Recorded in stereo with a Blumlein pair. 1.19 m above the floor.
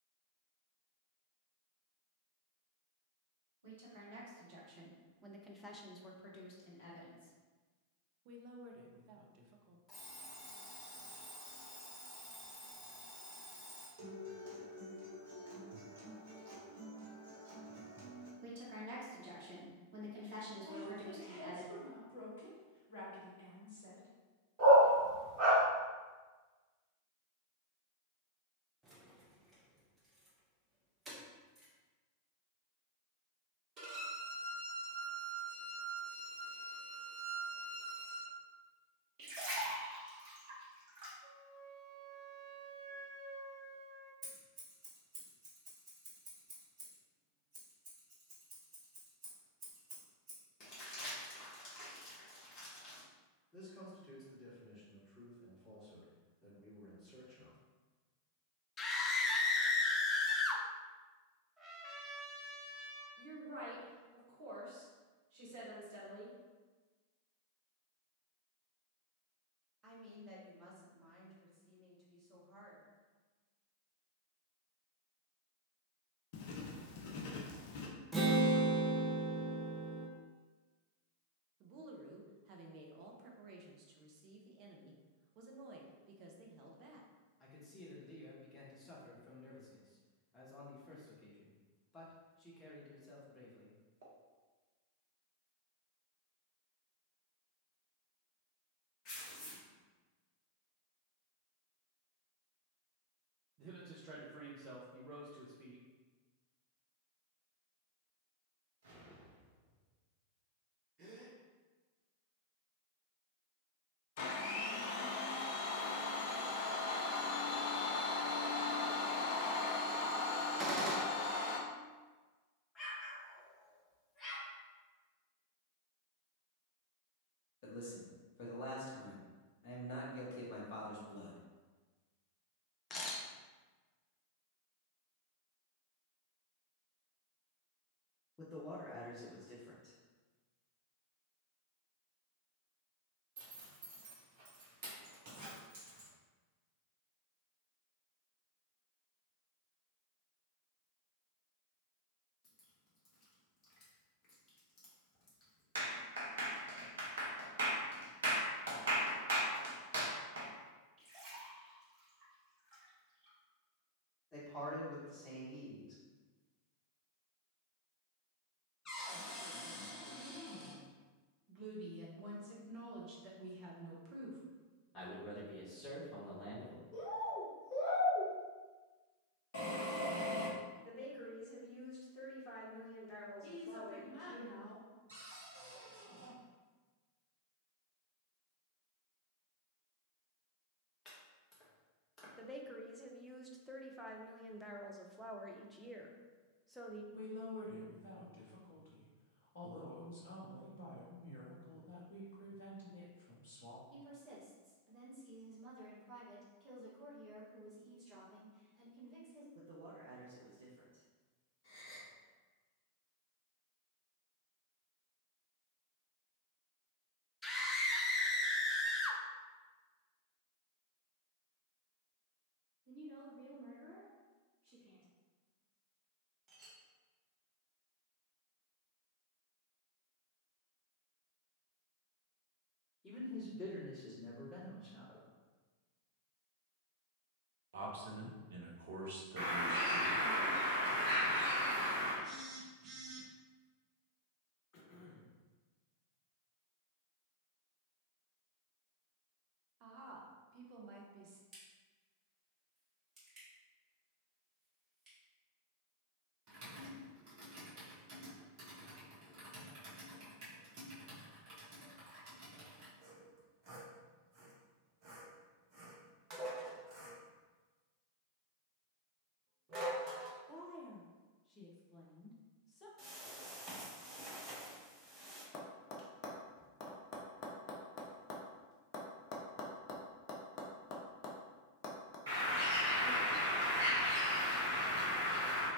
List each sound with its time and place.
3.6 s a woman speaking: 60° right, 1.3 m; by 7.3 s 60° left, 1.3 m
8.2 s a woman speaking: 45° right, 0.6 m
9.9 s an alarm clock: 20° left, 1.8 m
14.0 s a guitar: 65° right, 1.0 m
18.4 s a woman speaking: 55° right, 1.3 m
20.6 s a woman speaking: 60° left, 1.3 m
24.6 s a dog barking: 45° right, 1.7 m
28.8 s keys jangling: 10° right, 1.2 m
33.8 s a violin: 30° right, 1.8 m
39.2 s a splash: 50° right, 1.0 m
41.2 s a flute: 40° left, 1.2 m
44.2 s scissors: 30° right, 1.8 m
50.6 s crumpling: 35° left, 1.5 m
53.5 s a man speaking: 15° left, 1.8 m
58.8 s a scream: 20° left, 0.6 m
61.6 s a trumpet: 15° right, 0.8 m
63.2 s a woman speaking: 55° right, 1.2 m
69.8 s a woman speaking: 25° right, 1.5 m
76.3 s writing: 50° left, 0.5 m
78.1 s a guitar: 10° right, 0.7 m
81.6 s a woman speaking: 40° right, 0.5 m
87.4 s a man speaking: 20° left, 1.2 m
94.0 s a pop: 55° right, 0.9 m
99.0 s tearing paper: 40° left, 1.3 m
103.6 s a man speaking: 40° right, 0.6 m
108.8 s an explosion: 65° right, 0.8 m
111.0 s a gasp: 35° right, 1.0 m
114.2 s a blender: 50° left, 0.5 m
120.6 s a gunshot: 20° right, 0.6 m
122.8 s an explosion: 15° left, 1.1 m
127.6 s a man speaking: 55° left, 1.1 m
132.9 s a camera shutter: 25° left, 0.7 m
138.4 s a man speaking: 15° left, 0.6 m
143.4 s a zipper: 55° right, 1.2 m
152.4 s dripping: 30° left, 1.2 m
155.8 s a clap: 65° right, 0.7 m
161.0 s a splash: 30° right, 2.0 m
164.3 s a man speaking: 20° left, 1.9 m
168.8 s a cupboard door: 25° left, 1.0 m
171.5 s a woman speaking: 35° right, 1.1 m
174.9 s a man speaking: 35° left, 1.4 m
176.9 s a bird: 20° left, 1.4 m
179.5 s a drill: 60° left, 1.2 m
180.8 s a woman speaking: 35° left, 1.6 m
183.4 s a woman speaking: 40° left, 1.2 m
185.1 s a cupboard door: 70° right, 1.0 m
191.1 s chopping: 20° left, 1.4 m
192.4 s a woman speaking: straight ahead, 0.6 m
197.1 s a woman speaking: 60° left, 1.1 m
203.9 s a woman speaking: 25° right, 1.3 m
209.6 s a man speaking: 65° right, 0.5 m
211.6 s a gasp: 45° left, 1.4 m
217.4 s a scream: 5° left, 0.6 m
222.8 s a woman speaking: 55° right, 1.4 m
226.5 s a clink: 25° right, 0.9 m
233.0 s a man speaking: 20° left, 1.8 m
237.7 s a man speaking: 65° right, 0.7 m
239.4 s a bird: 45° right, 1.7 m
242.2 s a phone buzzing: 30° right, 0.6 m
244.7 s throat clearing: 45° left, 0.8 m
249.8 s a woman speaking: 40° right, 0.7 m
251.5 s a crack: 30° right, 1.7 m
256.5 s typing on a keyboard: 45° right, 1.2 m
263.0 s sawing: 40° right, 1.1 m
266.3 s dishes clattering: 35° right, 0.8 m
270.5 s a woman speaking: 20° left, 1.1 m
273.0 s a whoosh: 25° right, 2.0 m
275.5 s tapping: 40° left, 0.6 m
282.3 s a bird: 65° right, 1.3 m